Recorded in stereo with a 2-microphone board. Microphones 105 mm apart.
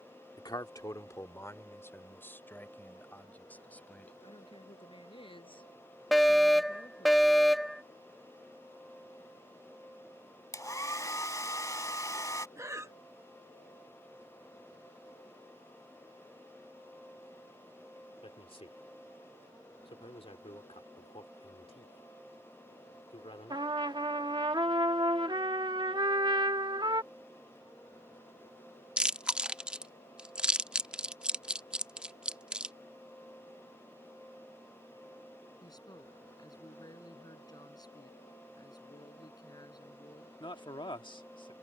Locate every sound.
0.4 s a man speaking: 45° left (ahead or behind); by 4.1 s 15° left (ahead or behind)
4.2 s a woman speaking: 55° left (ahead or behind)
6.1 s a fire alarm: centre (ahead or behind)
10.5 s a hair dryer: 30° left (ahead or behind)
12.6 s breathing: 30° right (ahead or behind)
18.2 s a man speaking: 65° left (ahead or behind)
23.5 s a trumpet: 45° right (ahead or behind)
29.0 s chewing: 10° right (ahead or behind)
35.6 s a woman speaking: 40° left (ahead or behind)
40.4 s a man speaking: 50° left (ahead or behind)